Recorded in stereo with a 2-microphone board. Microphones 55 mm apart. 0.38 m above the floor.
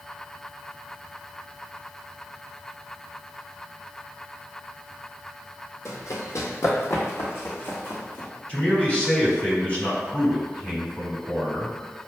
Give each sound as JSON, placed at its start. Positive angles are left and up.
{"t": 5.8, "sound": "running footsteps", "side_deg": 70, "distance_m": 0.9}
{"t": 8.5, "sound": "a man speaking", "side_deg": 25, "distance_m": 1.2}